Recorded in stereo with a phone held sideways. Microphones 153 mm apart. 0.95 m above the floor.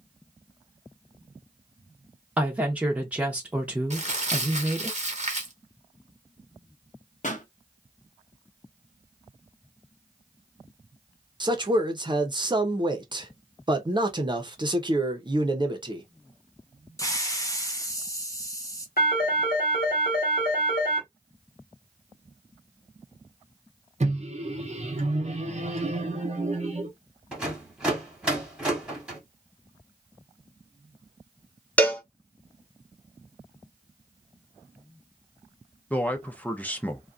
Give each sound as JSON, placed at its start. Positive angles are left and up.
{"t": 2.4, "sound": "a woman speaking", "side_deg": -10, "distance_m": 0.6}
{"t": 3.9, "sound": "crumpling", "side_deg": -45, "distance_m": 0.8}
{"t": 7.2, "sound": "a pop", "side_deg": 50, "distance_m": 0.5}
{"t": 11.4, "sound": "a man speaking", "side_deg": -30, "distance_m": 0.6}
{"t": 17.0, "sound": "a hiss", "side_deg": 20, "distance_m": 0.7}
{"t": 19.0, "sound": "a phone ringing", "side_deg": 75, "distance_m": 1.3}
{"t": 24.0, "sound": "a microwave", "side_deg": -45, "distance_m": 0.6}
{"t": 27.3, "sound": "a rattle", "side_deg": -5, "distance_m": 1.2}
{"t": 31.8, "sound": "a cowbell", "side_deg": 10, "distance_m": 0.6}
{"t": 35.9, "sound": "a man speaking", "side_deg": 10, "distance_m": 0.5}